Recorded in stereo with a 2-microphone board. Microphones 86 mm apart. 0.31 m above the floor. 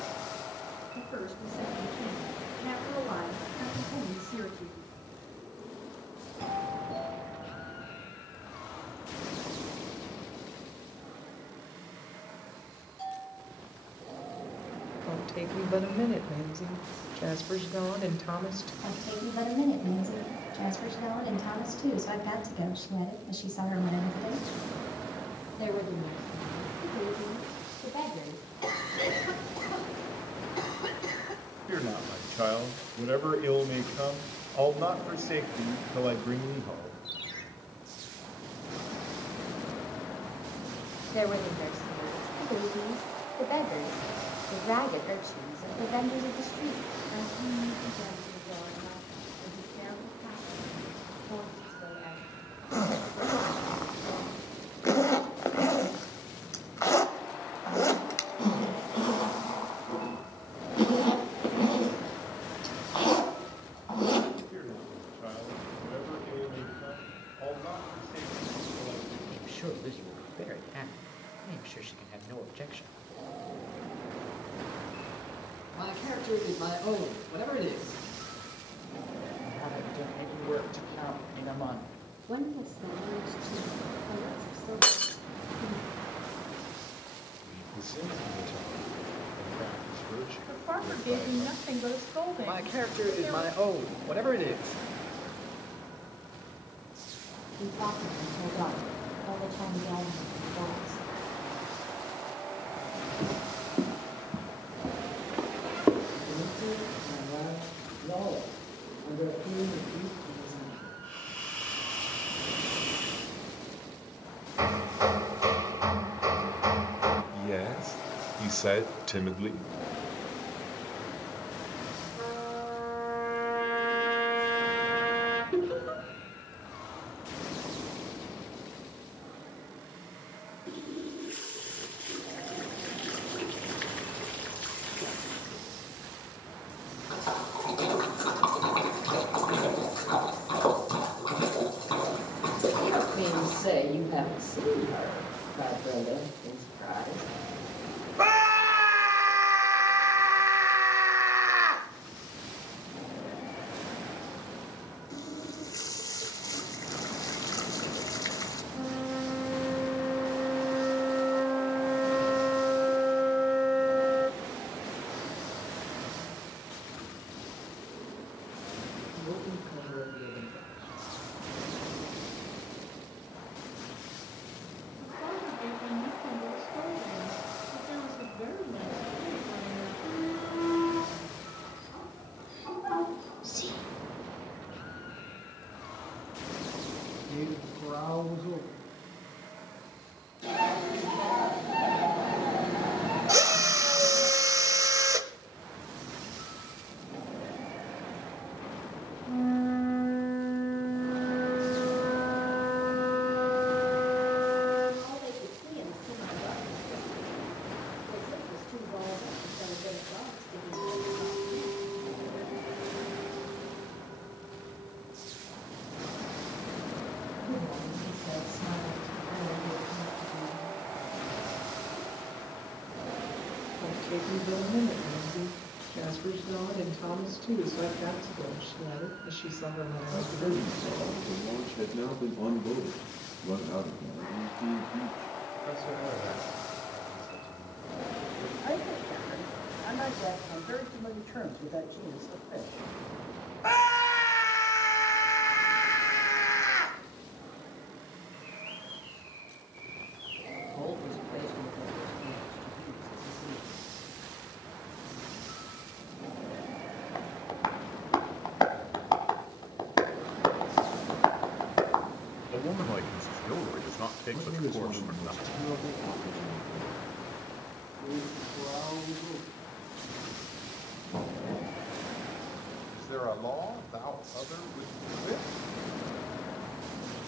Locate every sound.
0.9 s a woman speaking: 55° left (ahead or behind), 5 m; by 4.7 s 20° left (ahead or behind), 4 m
3.7 s a pop: 65° left (ahead or behind), 8 m
6.4 s a doorbell: 25° left (ahead or behind), 6.5 m
13.0 s a bell: 35° left (ahead or behind), 7 m
15.1 s a woman speaking: 10° left (ahead or behind), 1.2 m
18.8 s a woman speaking: 60° left (ahead or behind), 3 m
25.6 s a woman speaking: 60° left (ahead or behind), 2 m
28.6 s a cough: 60° left (ahead or behind), 2.5 m
31.7 s a man speaking: 30° right (ahead or behind), 1.2 m
37.0 s a ringtone: 65° left (ahead or behind), 2 m
41.1 s a woman speaking: 40° left (ahead or behind), 1.3 m
47.1 s a woman speaking: 45° left (ahead or behind), 1.9 m
52.7 s a zipper: 35° left (ahead or behind), 1.1 m
58.4 s a zipper: 65° left (ahead or behind), 3 m
64.5 s a man speaking: 20° left (ahead or behind), 1.8 m
69.3 s a man speaking: 5° left (ahead or behind), 1.7 m
75.8 s a man speaking: 70° left (ahead or behind), 3 m
79.4 s a woman speaking: 55° left (ahead or behind), 2.5 m
82.3 s a woman speaking: 65° right (ahead or behind), 1.9 m
84.8 s breaking glass: 15° left (ahead or behind), 0.8 m
87.4 s a man speaking: 10° left (ahead or behind), 1.5 m
90.5 s a woman speaking: 30° right (ahead or behind), 1.3 m
92.4 s a man speaking: 25° right (ahead or behind), 0.9 m
97.6 s a woman speaking: 50° left (ahead or behind), 8.5 m
103.2 s footsteps: 60° right (ahead or behind), 1.6 m; by 106.1 s 5° right (ahead or behind), 2.5 m
106.2 s a man speaking: 70° left (ahead or behind), 6 m
111.0 s a hiss: 15° left (ahead or behind), 3.5 m
114.6 s hammering: 40° right (ahead or behind), 0.7 m
117.3 s a man speaking: 5° left (ahead or behind), 0.9 m
122.2 s a trumpet: 30° left (ahead or behind), 3 m
125.5 s laughter: 20° left (ahead or behind), 3.5 m
130.7 s a running tap: 20° left (ahead or behind), 2.5 m
137.1 s a splash: 70° left (ahead or behind), 3.5 m
142.8 s a woman speaking: 65° left (ahead or behind), 6.5 m
148.2 s a scream: 35° right (ahead or behind), 1.1 m
155.1 s a running tap: 45° left (ahead or behind), 1.0 m
158.7 s a flute: 10° right (ahead or behind), 0.6 m
169.2 s a man speaking: 60° left (ahead or behind), 4 m
175.0 s a woman speaking: 30° left (ahead or behind), 6 m
180.0 s a shout: 30° left (ahead or behind), 4.5 m
183.4 s whispering: 45° left (ahead or behind), 1.8 m
187.2 s a man speaking: 55° left (ahead or behind), 3 m
190.4 s a bird: 65° left (ahead or behind), 6.5 m
193.3 s a drill: 40° right (ahead or behind), 0.7 m
199.3 s a flute: 30° left (ahead or behind), 4 m
205.0 s a woman speaking: 55° left (ahead or behind), 4.5 m
210.7 s a clink: 30° left (ahead or behind), 1.2 m
217.4 s a woman speaking: 30° left (ahead or behind), 8 m
223.8 s a woman speaking: 60° left (ahead or behind), 5 m
230.1 s a man speaking: 40° left (ahead or behind), 3 m
235.6 s a man speaking: 65° left (ahead or behind), 3.5 m
238.6 s a man speaking: 35° left (ahead or behind), 1.8 m
243.6 s a scream: 40° left (ahead or behind), 1.6 m
248.3 s a bird: 35° left (ahead or behind), 4.5 m
250.7 s a man speaking: 30° left (ahead or behind), 3 m
257.1 s tapping: 60° left (ahead or behind), 1.2 m
262.5 s a man speaking: 30° left (ahead or behind), 0.9 m
264.3 s a man speaking: 50° left (ahead or behind), 3 m
267.9 s a man speaking: 60° left (ahead or behind), 9 m
271.1 s knocking: 50° left (ahead or behind), 7.5 m
272.9 s a man speaking: 40° left (ahead or behind), 1.3 m